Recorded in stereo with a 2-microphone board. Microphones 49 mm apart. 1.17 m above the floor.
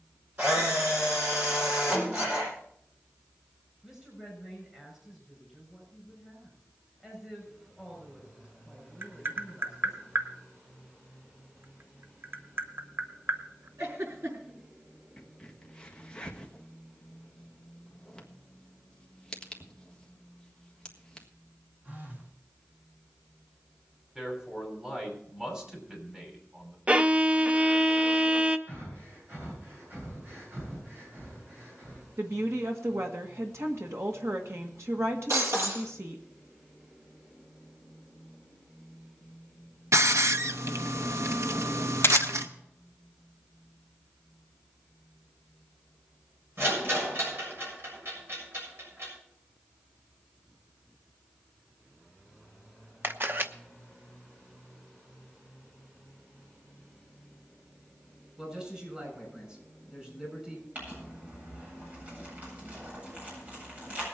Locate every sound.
0.4 s a camera shutter: 35° right (ahead or behind), 8 m
1.9 s a snare drum: 25° right (ahead or behind), 4 m
3.8 s a woman speaking: 10° right (ahead or behind), 6.5 m
9.0 s tapping: 50° right (ahead or behind), 1.2 m
13.8 s a giggle: 80° right, 6 m
15.2 s a crack: 15° left (ahead or behind), 1.5 m
21.8 s a phone buzzing: 35° right (ahead or behind), 2.5 m
24.1 s a man speaking: 15° right (ahead or behind), 6 m
26.9 s a violin: 25° right (ahead or behind), 0.7 m
28.7 s breathing: 45° right (ahead or behind), 8 m
32.2 s a woman speaking: 70° right (ahead or behind), 1.6 m
35.3 s breaking glass: 80° right, 6.5 m
39.9 s a hiss: 75° right (ahead or behind), 0.8 m
42.0 s a camera shutter: 60° left (ahead or behind), 0.9 m
46.6 s a rattle: 55° right (ahead or behind), 7 m
53.0 s a camera shutter: 50° right (ahead or behind), 0.9 m
58.4 s a man speaking: 15° right (ahead or behind), 8 m
60.8 s crumpling: 35° right (ahead or behind), 8.5 m